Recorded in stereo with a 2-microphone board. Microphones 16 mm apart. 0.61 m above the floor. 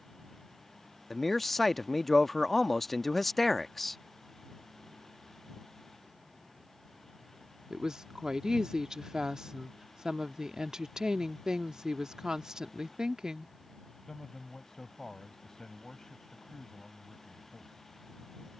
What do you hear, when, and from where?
1.1 s a man speaking: 10° left (ahead or behind)
7.7 s a woman speaking: 45° right (ahead or behind)
14.1 s a man speaking: 35° left (ahead or behind)